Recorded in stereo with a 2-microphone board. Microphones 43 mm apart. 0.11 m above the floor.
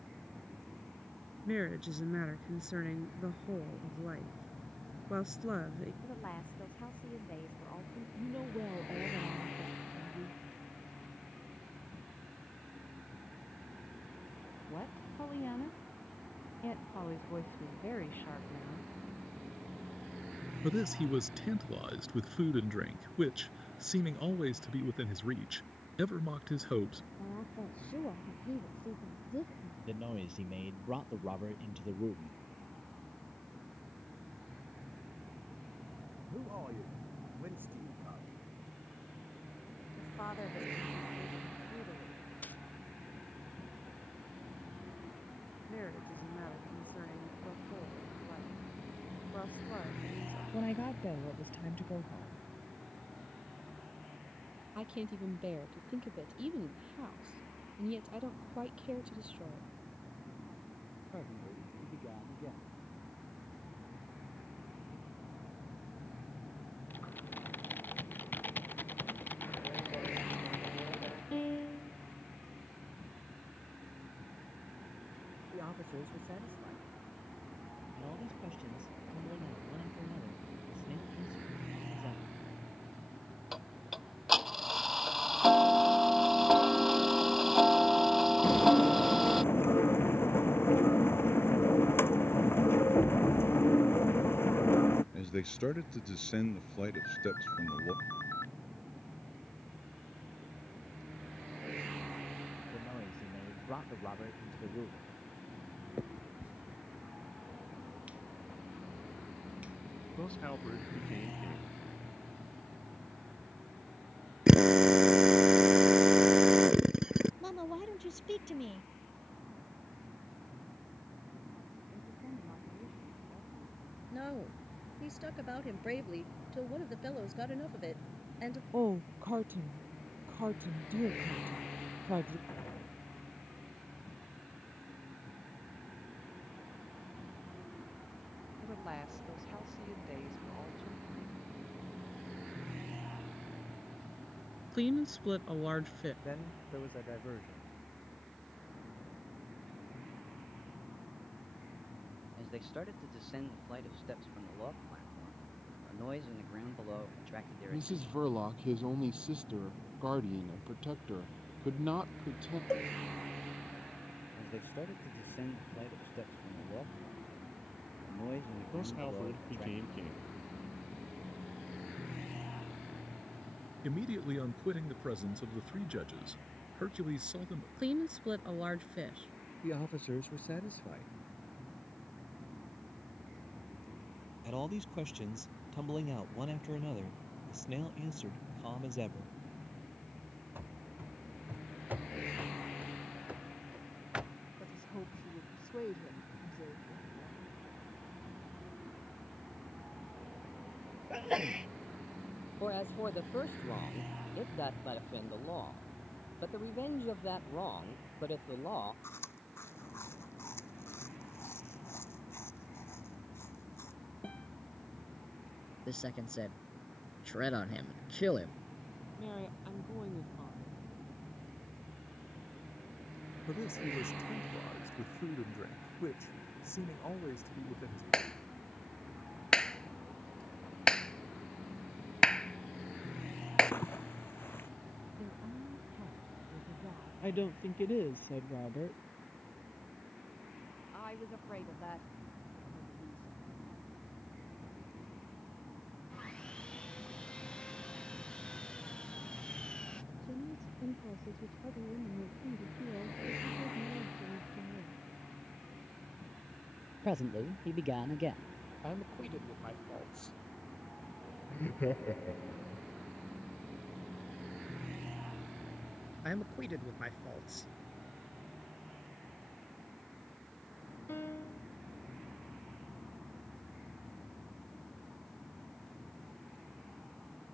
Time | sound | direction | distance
1.4 | a woman speaking | 15° right (ahead or behind) | ?
6.0 | a woman speaking | 30° left (ahead or behind) | ?
8.2 | a woman speaking | 30° right (ahead or behind) | ?
14.7 | a woman speaking | 50° left (ahead or behind) | ?
20.6 | a man speaking | 10° right (ahead or behind) | ?
27.2 | a woman speaking | 30° left (ahead or behind) | ?
29.9 | a man speaking | 20° right (ahead or behind) | ?
36.3 | a man speaking | 55° right (ahead or behind) | ?
40.0 | a woman speaking | 75° left (ahead or behind) | ?
42.4 | a dropped coin | 40° left (ahead or behind) | ?
45.7 | a woman speaking | 40° left (ahead or behind) | ?
50.5 | a woman speaking | 45° left (ahead or behind) | ?
54.8 | a woman speaking | 25° right (ahead or behind) | ?
61.1 | a man speaking | 30° left (ahead or behind) | ?
66.9 | typing on a keyboard | 45° left (ahead or behind) | ?
71.3 | a piano | 35° left (ahead or behind) | ?
75.5 | a man speaking | 50° right (ahead or behind) | ?
78.0 | a man speaking | 20° right (ahead or behind) | ?
83.5 | ticking | 10° right (ahead or behind) | ?
88.4 | dishes clattering | 65° left (ahead or behind) | ?
95.1 | a man speaking | 20° left (ahead or behind) | ?
96.9 | a ringtone | 70° left (ahead or behind) | ?
102.7 | a man speaking | 20° left (ahead or behind) | ?
106.0 | a finger snap | 35° right (ahead or behind) | ?
110.2 | a man speaking | 25° left (ahead or behind) | ?
114.5 | a drill | 15° right (ahead or behind) | ?
117.4 | a woman speaking | centre (ahead or behind) | ?
121.9 | a woman speaking | 20° right (ahead or behind) | ?
124.1 | a woman speaking | 10° right (ahead or behind) | ?
128.7 | a woman speaking | 55° right (ahead or behind) | ?
132.5 | a gunshot | 60° left (ahead or behind) | ?
138.6 | a woman speaking | 10° right (ahead or behind) | ?
144.7 | a woman speaking | 5° right (ahead or behind) | ?
146.2 | a man speaking | 40° left (ahead or behind) | ?
152.4 | a man speaking | 10° right (ahead or behind) | ?
157.7 | a man speaking | 25° right (ahead or behind) | ?
162.7 | a cowbell | 25° left (ahead or behind) | ?
164.3 | a man speaking | 55° left (ahead or behind) | ?
168.7 | a man speaking | centre (ahead or behind) | ?
173.8 | a man speaking | 25° right (ahead or behind) | ?
177.8 | a woman speaking | 25° right (ahead or behind) | ?
179.6 | a man speaking | 40° left (ahead or behind) | ?
184.4 | a man speaking | 10° right (ahead or behind) | ?
190.6 | running footsteps | 60° right (ahead or behind) | ?
194.6 | a woman speaking | 25° left (ahead or behind) | ?
201.1 | a sneeze | 15° right (ahead or behind) | ?
202.6 | a man speaking | 60° left (ahead or behind) | ?
209.0 | chewing | 75° left (ahead or behind) | ?
214.2 | a guitar | 30° left (ahead or behind) | ?
215.9 | a man speaking | 20° left (ahead or behind) | ?
219.2 | a woman speaking | 15° left (ahead or behind) | ?
223.5 | a man speaking | 75° left (ahead or behind) | ?
228.1 | a clap | 20° left (ahead or behind) | ?
233.6 | a splash | 60° left (ahead or behind) | ?
235.2 | a woman speaking | 50° right (ahead or behind) | ?
237.2 | a woman speaking | 50° left (ahead or behind) | ?
240.9 | a woman speaking | 35° left (ahead or behind) | ?
246.1 | sawing | 20° left (ahead or behind) | ?
250.1 | a woman speaking | 5° left (ahead or behind) | ?
257.0 | a man speaking | 15° right (ahead or behind) | ?
258.8 | a man speaking | 15° left (ahead or behind) | ?
261.5 | laughter | 45° left (ahead or behind) | ?
266.2 | a man speaking | centre (ahead or behind) | ?
271.1 | a piano | 60° left (ahead or behind) | ?